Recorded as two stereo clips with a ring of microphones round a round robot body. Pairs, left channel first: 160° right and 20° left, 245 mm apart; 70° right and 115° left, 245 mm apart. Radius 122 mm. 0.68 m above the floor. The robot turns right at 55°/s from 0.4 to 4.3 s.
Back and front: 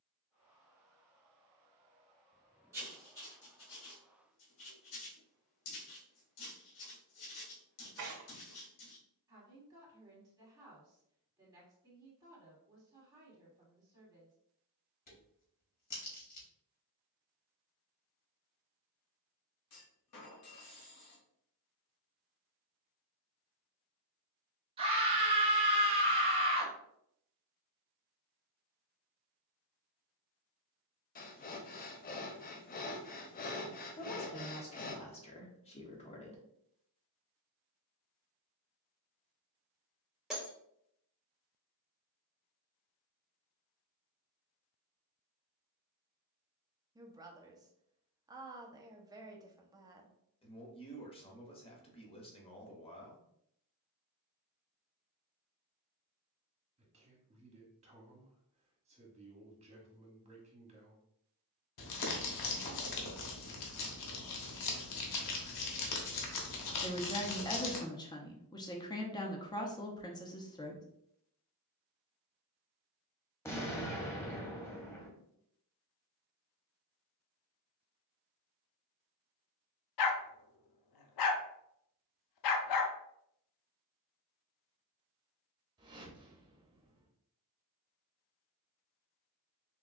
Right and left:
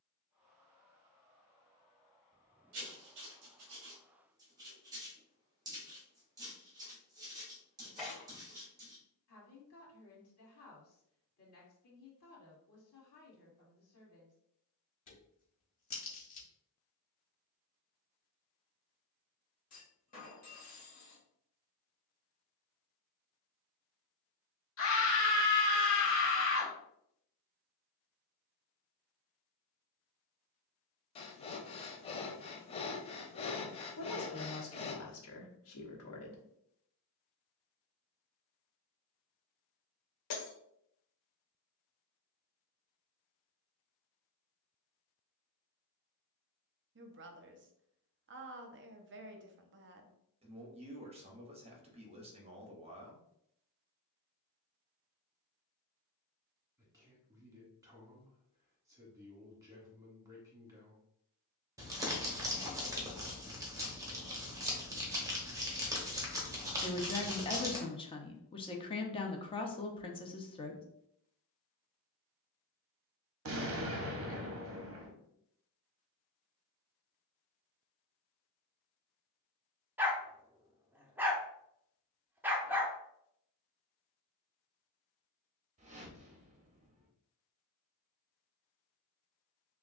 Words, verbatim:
Having got her into the house, the next thing he thought of was to hide her from the servants. "I must be asking faster," she retorted. Your brothers. Ah, they are a very different lad. And won't you or some of us have to be listening all the while? "I can't read it, Tom," said the old gentleman, breaking down. They were dragging ever so much honey, which they crammed down the cross little princess's throat.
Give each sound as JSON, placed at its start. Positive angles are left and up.
{"t": 2.7, "sound": "writing", "azimuth_deg": 100, "distance_m": 1.8}
{"t": 8.0, "sound": "tearing paper", "azimuth_deg": -5, "distance_m": 2.0}
{"t": 9.3, "sound": "a woman speaking", "azimuth_deg": -50, "distance_m": 1.9}
{"t": 15.1, "sound": "a crack", "azimuth_deg": -105, "distance_m": 1.5}
{"t": 19.7, "sound": "a clunk", "azimuth_deg": -125, "distance_m": 1.3}
{"t": 24.8, "sound": "a scream", "azimuth_deg": -45, "distance_m": 1.2}
{"t": 31.1, "sound": "breathing", "azimuth_deg": -125, "distance_m": 0.5}
{"t": 34.0, "sound": "a woman speaking", "azimuth_deg": -95, "distance_m": 1.2}
{"t": 40.3, "sound": "breaking glass", "azimuth_deg": -65, "distance_m": 1.3}
{"t": 47.0, "sound": "a woman speaking", "azimuth_deg": 95, "distance_m": 0.6}
{"t": 50.4, "sound": "a man speaking", "azimuth_deg": 155, "distance_m": 0.9}
{"t": 56.8, "sound": "a man speaking", "azimuth_deg": 50, "distance_m": 1.2}
{"t": 61.8, "sound": "crumpling", "azimuth_deg": -170, "distance_m": 1.0}
{"t": 66.8, "sound": "a woman speaking", "azimuth_deg": -105, "distance_m": 0.6}
{"t": 73.5, "sound": "an explosion", "azimuth_deg": 125, "distance_m": 0.7}
{"t": 80.0, "sound": "a dog barking", "azimuth_deg": -165, "distance_m": 0.5}
{"t": 85.8, "sound": "a whoosh", "azimuth_deg": 80, "distance_m": 0.7}